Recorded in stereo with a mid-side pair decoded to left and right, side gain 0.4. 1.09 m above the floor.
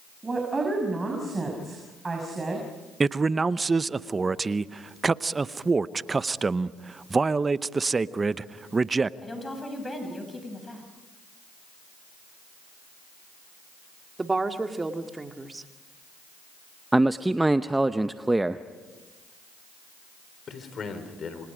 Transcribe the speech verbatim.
What utter nonsense, I said. It renounces authority, cuts athwart custom, violates the sacred, rejects... I don't offer you brandy, you're keeping the fat. The bars were filled with drinkers. I must keep my intelligence clear. But his friend had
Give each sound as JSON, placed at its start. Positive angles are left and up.
{"t": 0.2, "sound": "a woman speaking", "azimuth_deg": -30, "distance_m": 6.0}
{"t": 3.0, "sound": "a man speaking", "azimuth_deg": -35, "distance_m": 0.8}
{"t": 9.2, "sound": "a woman speaking", "azimuth_deg": 20, "distance_m": 7.5}
{"t": 14.2, "sound": "a woman speaking", "azimuth_deg": -25, "distance_m": 2.0}
{"t": 16.9, "sound": "a man speaking", "azimuth_deg": -15, "distance_m": 0.7}
{"t": 20.5, "sound": "a man speaking", "azimuth_deg": 50, "distance_m": 4.5}